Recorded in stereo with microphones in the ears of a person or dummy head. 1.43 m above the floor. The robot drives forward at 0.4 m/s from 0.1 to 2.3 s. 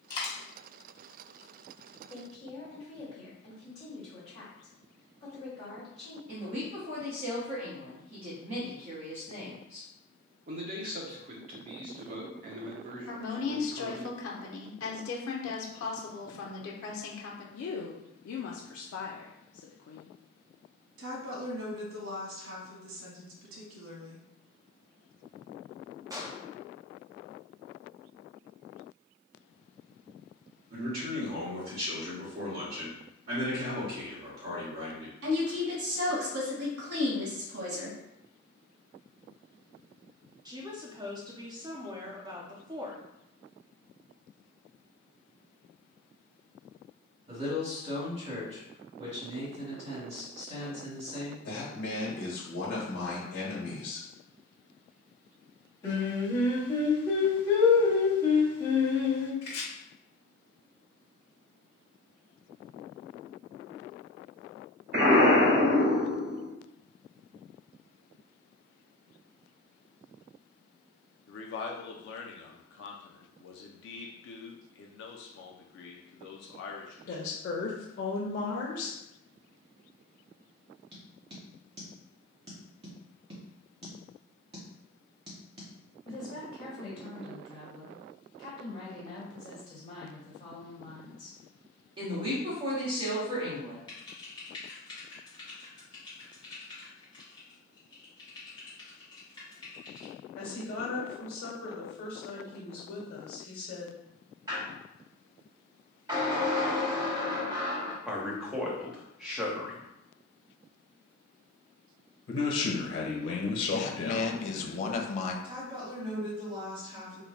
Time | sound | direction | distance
0.1 | a dropped coin | 25° left (ahead or behind) | 1.6 m
2.1 | a woman speaking | 45° left (ahead or behind) | 1.4 m
6.3 | a woman speaking | 30° right (ahead or behind) | 1.2 m
10.5 | a man speaking | 40° right (ahead or behind) | 0.7 m
13.1 | a woman speaking | 90° left | 1.0 m
17.5 | a woman speaking | 75° left (ahead or behind) | 0.5 m
21.0 | a woman speaking | 80° right | 1.1 m
26.1 | an explosion | 15° right (ahead or behind) | 0.7 m
30.7 | a man speaking | 30° right (ahead or behind) | 1.5 m
35.2 | a woman speaking | 80° right | 1.5 m
40.5 | a woman speaking | 20° right (ahead or behind) | 0.7 m
47.3 | a man speaking | 35° right (ahead or behind) | 1.9 m
51.5 | a man speaking | 55° left (ahead or behind) | 1.4 m
55.8 | singing | 20° left (ahead or behind) | 1.3 m
59.4 | chopping | 70° left (ahead or behind) | 1.0 m
64.9 | an explosion | 55° right (ahead or behind) | 1.5 m
71.3 | a man speaking | 65° left (ahead or behind) | 0.5 m
77.1 | a woman speaking | 65° left (ahead or behind) | 0.7 m
80.9 | tapping | 25° right (ahead or behind) | 0.7 m
86.0 | a woman speaking | 35° left (ahead or behind) | 1.4 m
92.0 | a woman speaking | 25° right (ahead or behind) | 1.4 m
93.9 | typing on a keyboard | 25° left (ahead or behind) | 1.1 m
100.3 | a woman speaking | 50° left (ahead or behind) | 1.5 m
104.5 | a squeak | 20° right (ahead or behind) | 1.8 m
108.0 | a man speaking | centre (ahead or behind) | 0.8 m
112.3 | a man speaking | 70° left (ahead or behind) | 1.2 m
113.7 | a man speaking | 45° left (ahead or behind) | 0.6 m
115.4 | a woman speaking | 25° right (ahead or behind) | 1.7 m